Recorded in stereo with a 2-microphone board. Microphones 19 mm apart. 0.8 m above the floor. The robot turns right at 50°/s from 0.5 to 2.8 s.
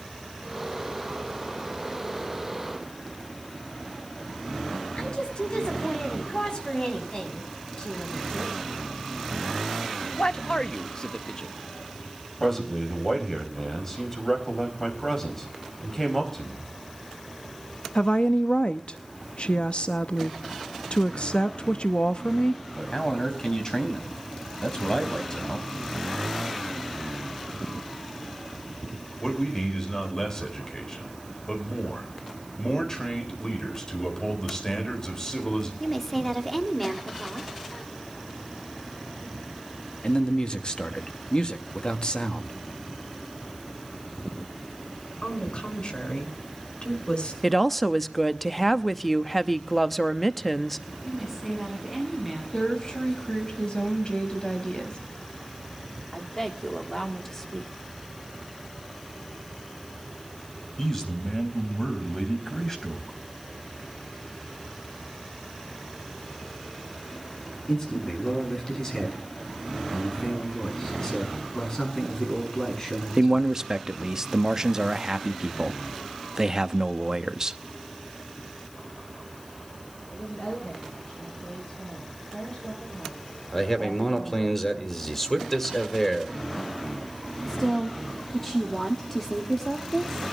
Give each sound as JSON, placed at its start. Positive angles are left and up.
{"t": 5.0, "sound": "a woman speaking", "side_deg": 55, "distance_m": 6.0}
{"t": 10.2, "sound": "a man speaking", "side_deg": 45, "distance_m": 0.6}
{"t": 12.4, "sound": "a man speaking", "side_deg": 20, "distance_m": 4.5}
{"t": 17.9, "sound": "a woman speaking", "side_deg": 60, "distance_m": 0.6}
{"t": 22.8, "sound": "a man speaking", "side_deg": 40, "distance_m": 4.0}
{"t": 29.2, "sound": "a man speaking", "side_deg": 35, "distance_m": 4.0}
{"t": 35.8, "sound": "a woman speaking", "side_deg": 5, "distance_m": 1.9}
{"t": 40.0, "sound": "a man speaking", "side_deg": 50, "distance_m": 1.5}
{"t": 45.2, "sound": "a woman speaking", "side_deg": 50, "distance_m": 4.0}
{"t": 47.4, "sound": "a woman speaking", "side_deg": 5, "distance_m": 0.7}
{"t": 51.0, "sound": "a woman speaking", "side_deg": 5, "distance_m": 8.5}
{"t": 52.5, "sound": "a woman speaking", "side_deg": 50, "distance_m": 4.0}
{"t": 56.1, "sound": "a woman speaking", "side_deg": 25, "distance_m": 2.5}
{"t": 60.8, "sound": "a man speaking", "side_deg": 30, "distance_m": 4.0}
{"t": 67.7, "sound": "a man speaking", "side_deg": 35, "distance_m": 6.5}
{"t": 73.2, "sound": "a man speaking", "side_deg": -25, "distance_m": 0.8}
{"t": 80.1, "sound": "a woman speaking", "side_deg": 55, "distance_m": 8.0}
{"t": 83.5, "sound": "a man speaking", "side_deg": 10, "distance_m": 1.9}
{"t": 87.5, "sound": "a woman speaking", "side_deg": 20, "distance_m": 1.5}